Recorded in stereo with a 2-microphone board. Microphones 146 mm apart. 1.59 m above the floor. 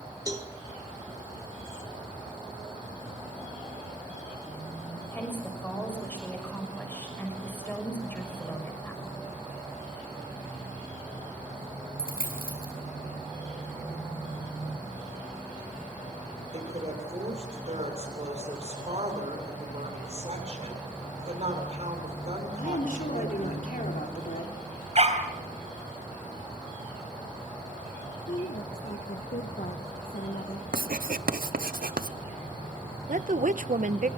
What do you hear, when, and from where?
0.3 s a cowbell: 25° right (ahead or behind), 1.6 m
5.1 s a woman speaking: 15° left (ahead or behind), 6.5 m
12.0 s a dropped coin: 75° left (ahead or behind), 7 m
16.5 s a woman speaking: 45° right (ahead or behind), 6.5 m
22.6 s a woman speaking: 65° left (ahead or behind), 3.5 m
24.9 s a dog barking: 50° right (ahead or behind), 3 m
28.3 s a woman speaking: 70° left (ahead or behind), 1.3 m
30.7 s writing: 80° right, 0.7 m
33.1 s a woman speaking: 65° right (ahead or behind), 0.9 m